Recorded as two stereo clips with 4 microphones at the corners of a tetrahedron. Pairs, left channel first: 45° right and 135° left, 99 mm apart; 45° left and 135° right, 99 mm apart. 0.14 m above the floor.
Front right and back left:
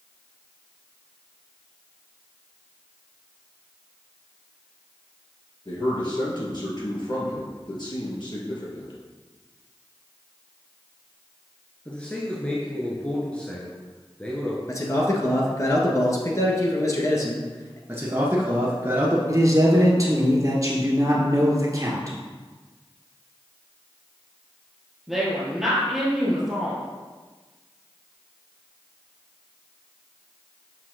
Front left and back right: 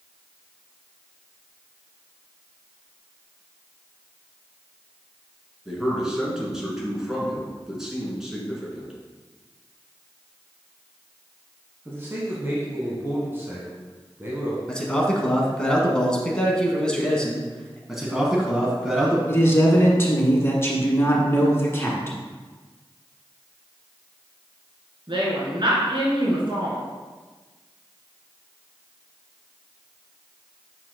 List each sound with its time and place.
5.7 s a man speaking: 50° right, 2 m
11.8 s a man speaking: 105° right, 1.1 m
14.7 s a man speaking: 30° right, 1.2 m
17.9 s a man speaking: 140° left, 1.1 m
19.3 s a man speaking: 100° left, 1.5 m
25.1 s a woman speaking: 140° right, 1.8 m